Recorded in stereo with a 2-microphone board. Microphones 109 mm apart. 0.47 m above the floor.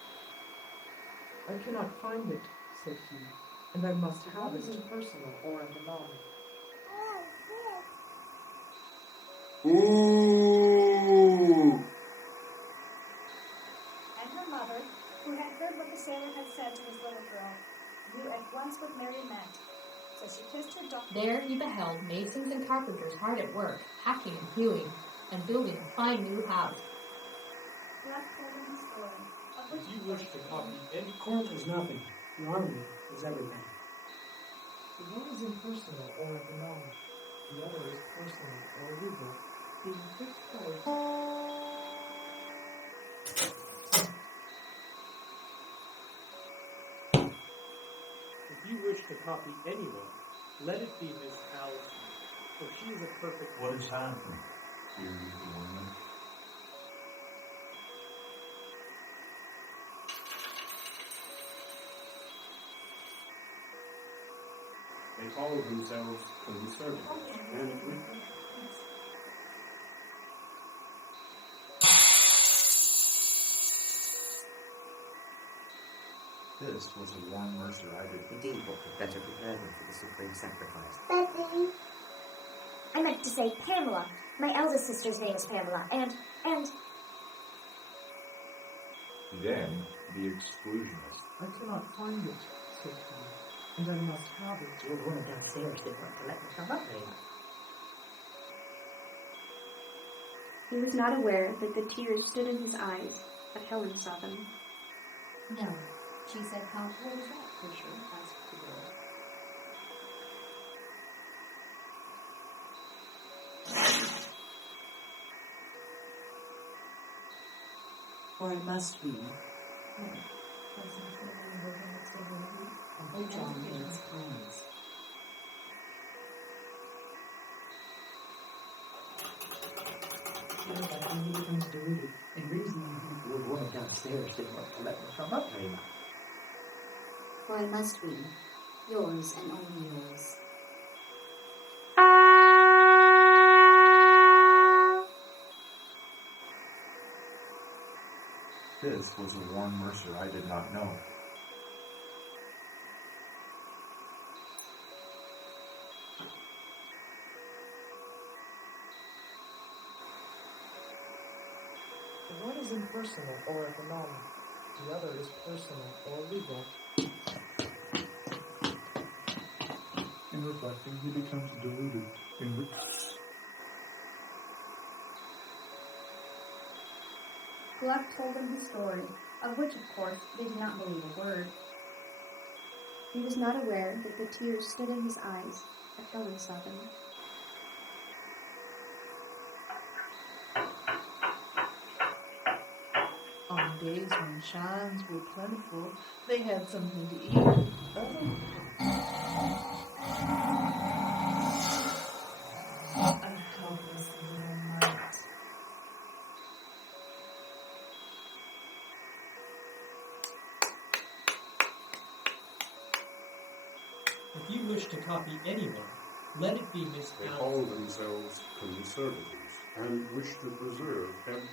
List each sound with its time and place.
1.5 s a woman speaking: 10° left (ahead or behind), 0.7 m
4.2 s a woman speaking: 10° left (ahead or behind), 0.8 m
6.8 s a child speaking: 30° right (ahead or behind), 0.6 m
9.6 s a shout: 20° left (ahead or behind), 0.7 m
14.2 s a woman speaking: 30° left (ahead or behind), 0.8 m
21.1 s a woman speaking: 45° right (ahead or behind), 1.8 m
28.0 s a woman speaking: 30° left (ahead or behind), 3.5 m
29.7 s a woman speaking: 25° left (ahead or behind), 1.8 m
31.2 s a man speaking: 25° right (ahead or behind), 1.3 m
35.0 s a woman speaking: 45° right (ahead or behind), 2 m
40.9 s a guitar: 25° left (ahead or behind), 0.5 m
43.2 s tape being pulled: 40° left (ahead or behind), 3 m
47.1 s a rattle: 75° left (ahead or behind), 0.7 m
48.5 s a woman speaking: 20° right (ahead or behind), 0.7 m
53.6 s a man speaking: 25° left (ahead or behind), 3.5 m
60.1 s a dropped coin: 35° left (ahead or behind), 3 m
65.2 s a man speaking: 20° right (ahead or behind), 1.7 m
67.0 s a woman speaking: 25° left (ahead or behind), 3 m
71.8 s a hiss: 50° left (ahead or behind), 1.1 m
76.6 s a man speaking: 25° left (ahead or behind), 1.0 m
78.3 s a man speaking: centre (ahead or behind), 0.7 m
81.1 s a child speaking: 30° right (ahead or behind), 0.7 m
82.9 s a woman speaking: 25° left (ahead or behind), 0.9 m
89.3 s a man speaking: 10° right (ahead or behind), 0.7 m
91.4 s a woman speaking: 35° left (ahead or behind), 1.6 m
94.8 s a man speaking: 10° right (ahead or behind), 0.7 m
100.7 s a woman speaking: 10° left (ahead or behind), 1.0 m
105.5 s a woman speaking: centre (ahead or behind), 2.5 m
107.0 s a woman speaking: 5° right (ahead or behind), 1.1 m
113.7 s a whoosh: 30° right (ahead or behind), 1.4 m
118.4 s a woman speaking: 25° left (ahead or behind), 1.6 m
120.0 s a woman speaking: 35° right (ahead or behind), 1.9 m
123.0 s a woman speaking: 20° left (ahead or behind), 2.5 m
128.9 s tapping: 30° right (ahead or behind), 1.6 m
130.7 s a man speaking: 35° right (ahead or behind), 2 m
133.2 s a man speaking: 10° right (ahead or behind), 0.8 m
137.5 s a woman speaking: 30° left (ahead or behind), 1.0 m
142.0 s a trumpet: 10° right (ahead or behind), 0.5 m
148.8 s a man speaking: 20° left (ahead or behind), 0.9 m
154.6 s a clink: 40° left (ahead or behind), 0.7 m
156.2 s a piano: 60° left (ahead or behind), 2.5 m
162.3 s a woman speaking: 45° right (ahead or behind), 1.1 m
167.0 s running footsteps: 45° left (ahead or behind), 0.8 m; by 170.1 s 15° right (ahead or behind), 2 m
170.3 s a man speaking: 30° right (ahead or behind), 1.0 m
172.7 s cutlery clinking: 20° right (ahead or behind), 1.8 m
177.8 s a woman speaking: 40° left (ahead or behind), 1.4 m
183.1 s a woman speaking: 30° right (ahead or behind), 0.8 m
189.7 s hammering: 15° left (ahead or behind), 2.5 m
193.5 s a woman speaking: 5° left (ahead or behind), 0.7 m
197.3 s a crack: 65° left (ahead or behind), 2.0 m
198.8 s snoring: 35° left (ahead or behind), 2.5 m
203.2 s a woman speaking: 35° left (ahead or behind), 3 m
204.8 s a clap: 20° right (ahead or behind), 1.2 m
210.2 s a clap: 10° left (ahead or behind), 0.6 m
214.3 s a woman speaking: 60° left (ahead or behind), 2.5 m
217.2 s a man speaking: 30° left (ahead or behind), 1.0 m